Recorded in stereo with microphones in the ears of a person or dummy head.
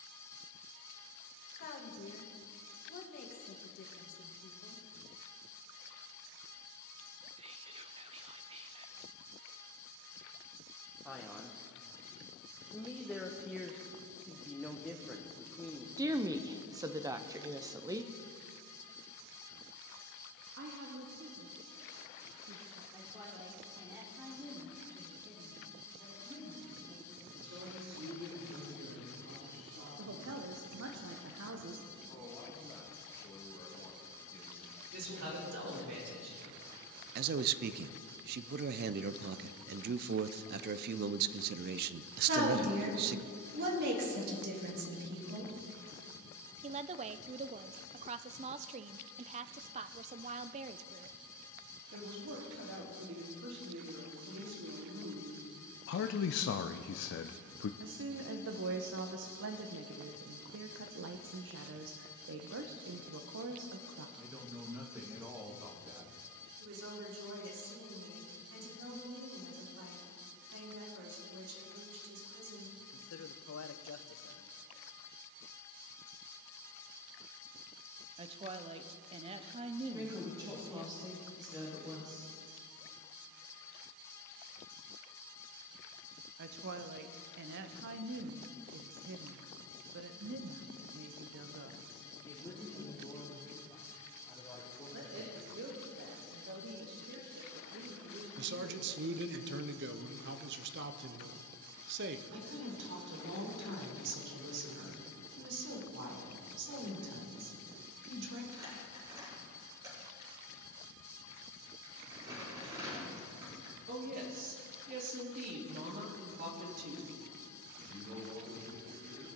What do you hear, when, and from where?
1.5 s a woman speaking: 45° left (ahead or behind), 1.9 m
7.4 s whispering: 35° right (ahead or behind), 0.6 m
11.1 s a man speaking: centre (ahead or behind), 0.8 m
16.0 s a woman speaking: 20° right (ahead or behind), 0.7 m
20.6 s a woman speaking: 55° right (ahead or behind), 1.3 m
22.9 s a woman speaking: 15° right (ahead or behind), 3.5 m
27.4 s a man speaking: 75° right (ahead or behind), 4.5 m
30.0 s a woman speaking: 75° right (ahead or behind), 1.0 m
32.1 s a man speaking: 10° left (ahead or behind), 2.5 m
34.9 s a man speaking: 80° right, 5 m
37.1 s a man speaking: 55° right (ahead or behind), 0.5 m
42.2 s a woman speaking: 55° right (ahead or behind), 3 m
46.6 s a woman speaking: 35° right (ahead or behind), 0.5 m
51.9 s a woman speaking: 80° right, 3.5 m
55.9 s a man speaking: 65° left (ahead or behind), 0.6 m
57.8 s a woman speaking: 70° right (ahead or behind), 0.9 m
64.2 s a man speaking: 15° right (ahead or behind), 1.7 m
66.6 s a woman speaking: 85° right, 3.5 m
72.8 s a man speaking: 80° left, 0.9 m
78.2 s a woman speaking: 30° right (ahead or behind), 0.8 m
79.8 s a woman speaking: 20° right (ahead or behind), 3 m
86.4 s a woman speaking: 65° right (ahead or behind), 0.8 m
92.2 s a man speaking: 10° left (ahead or behind), 3 m
94.9 s a woman speaking: 65° right (ahead or behind), 1.7 m
98.4 s a man speaking: 55° right (ahead or behind), 0.9 m
102.3 s a woman speaking: 90° right, 5 m
108.5 s crumpling: 20° right (ahead or behind), 5.5 m
113.9 s a woman speaking: 50° right (ahead or behind), 3 m
117.8 s a man speaking: 50° right (ahead or behind), 5 m